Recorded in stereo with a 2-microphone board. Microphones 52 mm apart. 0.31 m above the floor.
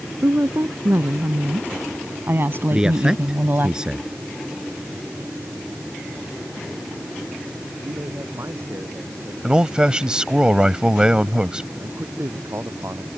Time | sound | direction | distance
0.2 | a woman speaking | 50° right (ahead or behind) | ?
2.7 | a man speaking | 15° right (ahead or behind) | ?
7.8 | a man speaking | 60° right (ahead or behind) | ?
9.4 | a man speaking | 15° right (ahead or behind) | ?
11.8 | a man speaking | 55° right (ahead or behind) | ?